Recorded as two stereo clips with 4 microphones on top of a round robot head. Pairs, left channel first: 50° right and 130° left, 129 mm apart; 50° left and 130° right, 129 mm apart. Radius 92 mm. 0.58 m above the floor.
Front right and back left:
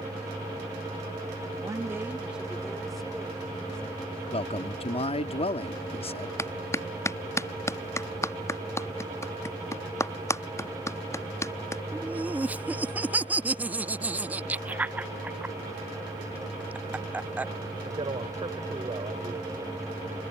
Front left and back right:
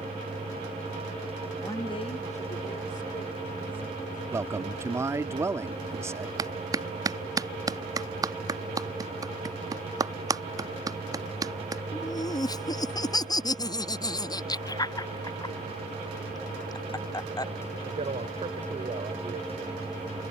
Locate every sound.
1.6 s a woman speaking: 110° left; by 4.2 s 35° left
4.3 s a man speaking: 70° right
6.4 s a clap: 100° right
11.9 s laughter: 65° left
17.7 s a man speaking: 175° right